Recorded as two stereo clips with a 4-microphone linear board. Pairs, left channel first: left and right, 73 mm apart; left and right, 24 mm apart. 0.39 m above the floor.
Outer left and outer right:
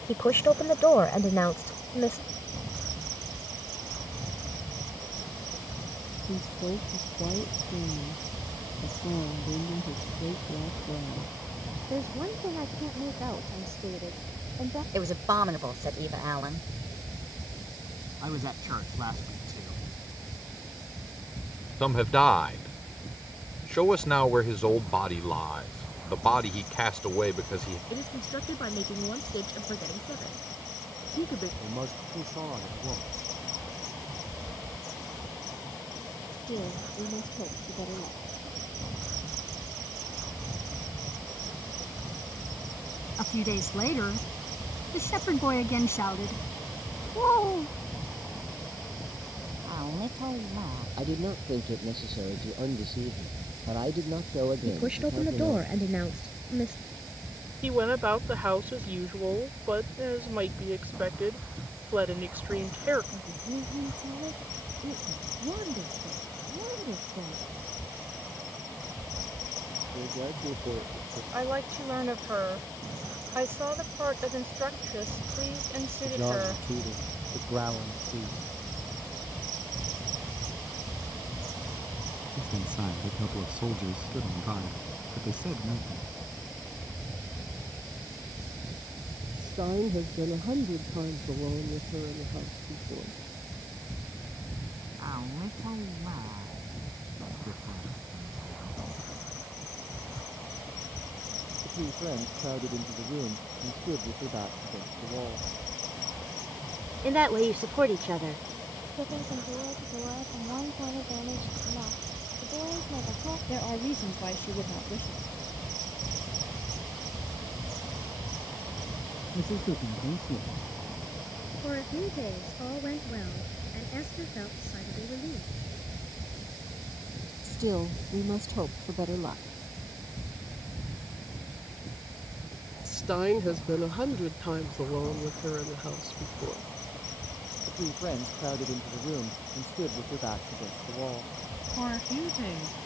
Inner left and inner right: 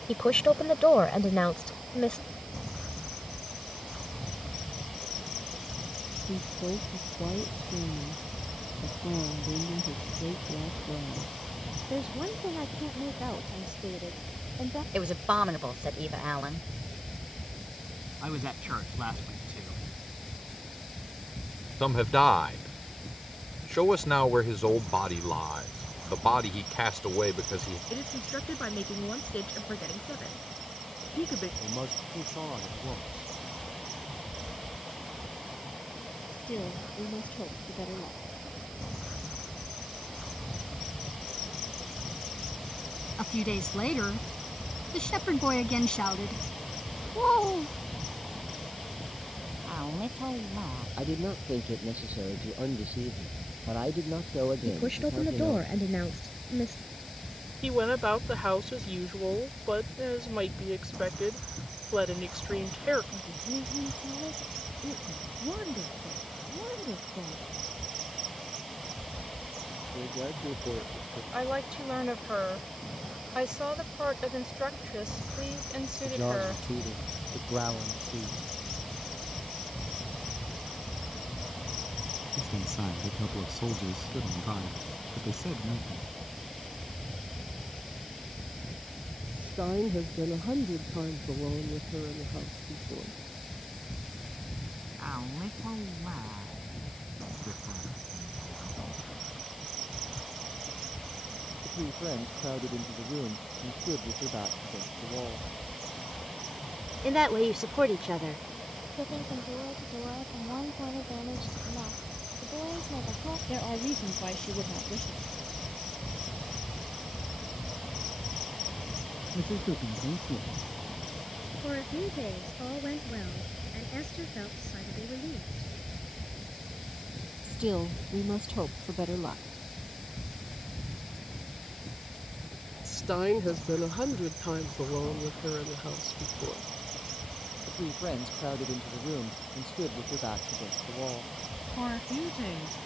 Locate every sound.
0.1 s a woman speaking: 35° left (ahead or behind)
6.3 s a woman speaking: 50° left (ahead or behind)
11.9 s a woman speaking: 35° right (ahead or behind)
14.9 s a woman speaking: 50° right (ahead or behind)
18.2 s a man speaking: 60° right (ahead or behind)
21.8 s a man speaking: 10° left (ahead or behind)
27.9 s a woman speaking: 70° left (ahead or behind)
31.6 s a man speaking: 45° right (ahead or behind)
36.3 s a woman speaking: 75° left (ahead or behind)
43.2 s a woman speaking: 35° left (ahead or behind)
49.6 s a man speaking: 70° right (ahead or behind)
51.0 s a man speaking: 80° right
54.7 s a woman speaking: 10° right (ahead or behind)
57.6 s a woman speaking: 25° right (ahead or behind)
63.1 s a woman speaking: 85° right
69.9 s a man speaking: 80° right
71.3 s a woman speaking: 30° right (ahead or behind)
76.0 s a man speaking: 30° right (ahead or behind)
82.4 s a man speaking: 15° right (ahead or behind)
89.3 s a woman speaking: 75° right (ahead or behind)
95.0 s a man speaking: 65° right (ahead or behind)
101.7 s a woman speaking: 55° right (ahead or behind)
107.0 s a woman speaking: 20° right (ahead or behind)
109.0 s a woman speaking: 25° right (ahead or behind)
113.5 s a woman speaking: 30° left (ahead or behind)
119.3 s a man speaking: 70° left (ahead or behind)
121.6 s a woman speaking: 30° left (ahead or behind)
127.4 s a woman speaking: 50° right (ahead or behind)
132.8 s a woman speaking: 10° right (ahead or behind)
137.7 s a woman speaking: 30° left (ahead or behind)
141.8 s a woman speaking: 20° left (ahead or behind)